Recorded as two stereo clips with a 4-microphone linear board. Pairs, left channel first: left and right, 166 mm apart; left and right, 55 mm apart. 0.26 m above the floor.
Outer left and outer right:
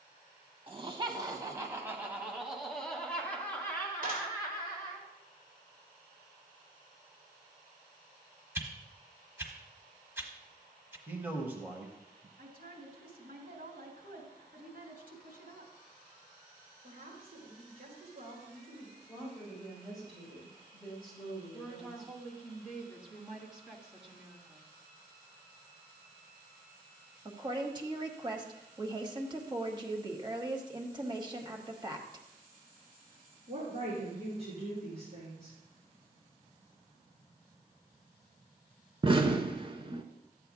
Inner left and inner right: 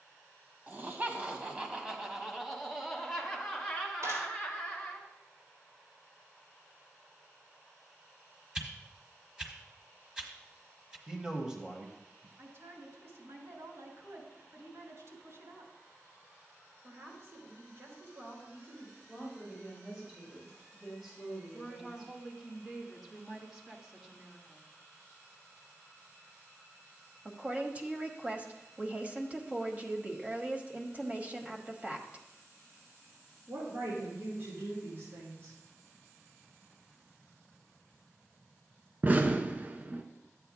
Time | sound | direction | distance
0.7 | laughter | 35° right (ahead or behind) | 1.5 m
4.0 | a clap | 55° right (ahead or behind) | 4.5 m
8.6 | a whoosh | 15° right (ahead or behind) | 1.4 m
11.1 | a man speaking | 15° right (ahead or behind) | 1.1 m
12.4 | a woman speaking | 65° right (ahead or behind) | 2.5 m
16.8 | a woman speaking | 45° right (ahead or behind) | 3.5 m
19.1 | a woman speaking | 5° right (ahead or behind) | 5.5 m
21.5 | a woman speaking | 5° right (ahead or behind) | 1.9 m
27.2 | a woman speaking | 25° right (ahead or behind) | 1.2 m
33.5 | a woman speaking | 45° right (ahead or behind) | 3.5 m
39.0 | an explosion | 35° right (ahead or behind) | 0.7 m